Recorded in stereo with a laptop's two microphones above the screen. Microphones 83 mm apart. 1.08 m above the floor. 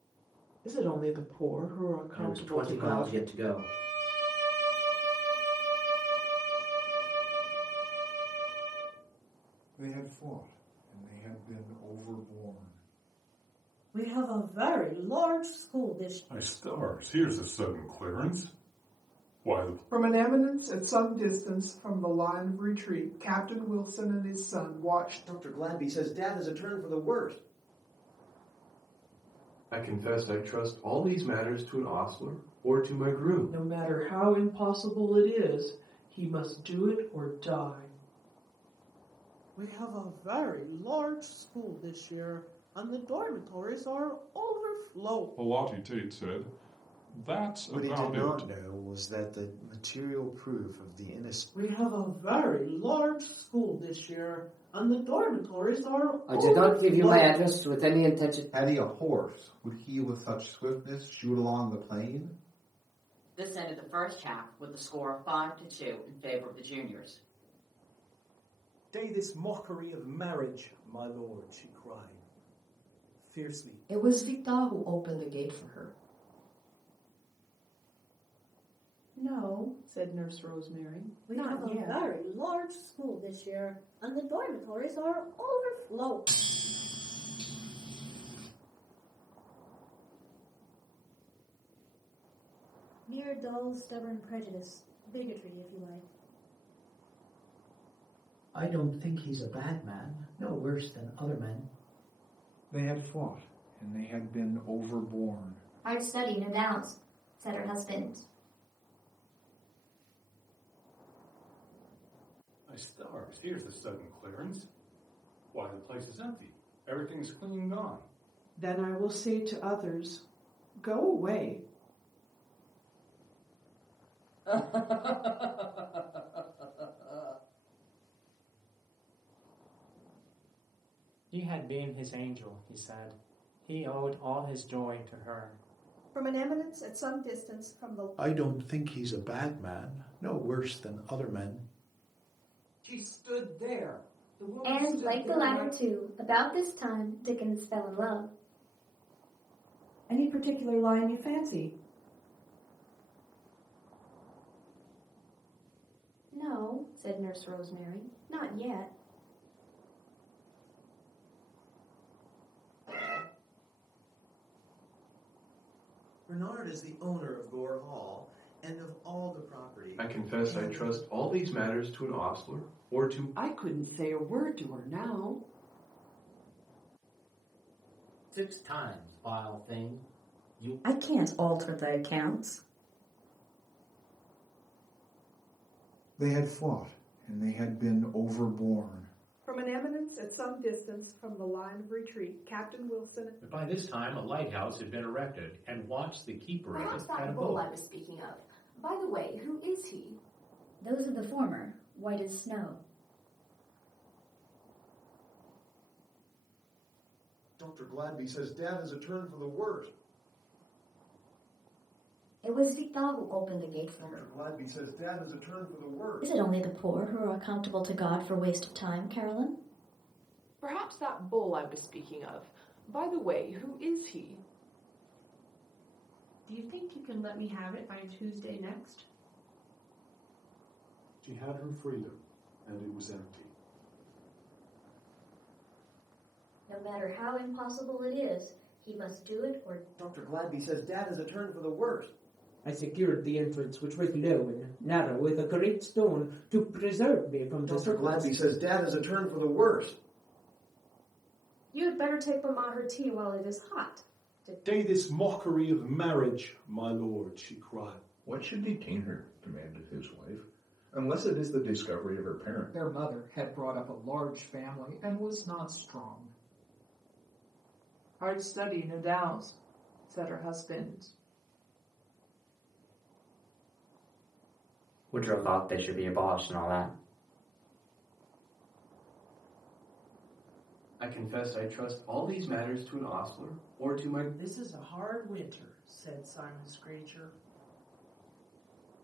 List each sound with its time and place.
0.7 s a woman speaking: 10° right (ahead or behind), 0.7 m
2.1 s a man speaking: 70° right (ahead or behind), 1.6 m
3.6 s a violin: 40° right (ahead or behind), 0.7 m
9.8 s a man speaking: 75° right (ahead or behind), 1.4 m
13.9 s a woman speaking: 40° right (ahead or behind), 1.1 m
16.3 s a man speaking: 25° right (ahead or behind), 1.1 m
19.9 s a woman speaking: 65° right (ahead or behind), 1.8 m
25.3 s a man speaking: 35° left (ahead or behind), 0.7 m
29.7 s a man speaking: 55° right (ahead or behind), 0.9 m
33.5 s a woman speaking: 60° right (ahead or behind), 1.3 m
39.6 s a woman speaking: 50° right (ahead or behind), 0.5 m
45.4 s a man speaking: 10° left (ahead or behind), 0.8 m
47.7 s a man speaking: 45° right (ahead or behind), 0.5 m
51.5 s a woman speaking: 55° left (ahead or behind), 1.0 m
56.3 s a man speaking: 55° right (ahead or behind), 1.5 m
58.5 s a man speaking: 70° right (ahead or behind), 1.8 m
63.4 s a woman speaking: 55° right (ahead or behind), 1.2 m
68.9 s a man speaking: 35° right (ahead or behind), 0.5 m
73.9 s a woman speaking: 65° right (ahead or behind), 0.7 m
79.2 s a woman speaking: 55° right (ahead or behind), 1.1 m
81.3 s a woman speaking: 55° right (ahead or behind), 1.5 m
86.3 s a chime: 65° left (ahead or behind), 0.5 m
93.1 s a woman speaking: 35° left (ahead or behind), 0.8 m
98.5 s a man speaking: 75° right (ahead or behind), 1.8 m
102.7 s a man speaking: 20° left (ahead or behind), 0.7 m
105.8 s a woman speaking: 70° right (ahead or behind), 2 m
112.7 s a man speaking: 60° right (ahead or behind), 1.3 m
118.6 s a woman speaking: 10° left (ahead or behind), 0.5 m
124.5 s laughter: 85° left, 0.9 m
131.3 s a man speaking: 70° right (ahead or behind), 0.6 m
136.2 s a woman speaking: 45° right (ahead or behind), 0.7 m
138.2 s a man speaking: 5° left (ahead or behind), 0.5 m
142.8 s a woman speaking: 70° right (ahead or behind), 1.7 m
144.6 s a woman speaking: 55° right (ahead or behind), 1.4 m
150.1 s a woman speaking: 40° left (ahead or behind), 1.3 m
156.3 s a woman speaking: 55° right (ahead or behind), 0.9 m
162.9 s a cat meowing: 50° right (ahead or behind), 1.2 m
166.3 s a man speaking: 40° right (ahead or behind), 0.7 m
170.0 s a man speaking: 15° left (ahead or behind), 0.8 m
173.4 s a woman speaking: 15° right (ahead or behind), 0.6 m
178.3 s a man speaking: 75° right (ahead or behind), 1.8 m
180.8 s a woman speaking: 35° right (ahead or behind), 0.5 m
186.2 s a man speaking: 45° left (ahead or behind), 0.6 m
189.5 s a woman speaking: 25° left (ahead or behind), 0.7 m
193.4 s a man speaking: 20° right (ahead or behind), 0.9 m
196.7 s a woman speaking: 55° left (ahead or behind), 1.2 m
200.8 s a woman speaking: 70° right (ahead or behind), 0.8 m
207.6 s a man speaking: 55° right (ahead or behind), 0.8 m
212.4 s a woman speaking: 70° right (ahead or behind), 1.4 m
214.0 s a man speaking: 35° left (ahead or behind), 1.4 m
216.2 s a woman speaking: 80° right, 0.6 m
220.6 s a woman speaking: 10° right (ahead or behind), 0.7 m
226.5 s a woman speaking: 40° right (ahead or behind), 0.9 m
231.2 s a man speaking: 70° right (ahead or behind), 1.5 m
236.7 s a woman speaking: 70° right (ahead or behind), 1.8 m
240.0 s a man speaking: 50° right (ahead or behind), 1.3 m
242.7 s a woman speaking: 40° left (ahead or behind), 0.6 m
247.7 s a man speaking: 70° right (ahead or behind), 1.6 m
251.7 s a woman speaking: 40° right (ahead or behind), 0.9 m
254.7 s a man speaking: 5° left (ahead or behind), 0.9 m
258.3 s a man speaking: 55° right (ahead or behind), 1.1 m
262.7 s a woman speaking: 60° right (ahead or behind), 1.9 m
268.2 s a woman speaking: 50° right (ahead or behind), 1.6 m
275.1 s a man speaking: 20° left (ahead or behind), 0.7 m
281.0 s a man speaking: 70° right (ahead or behind), 1.5 m
284.4 s a woman speaking: 60° right (ahead or behind), 1.9 m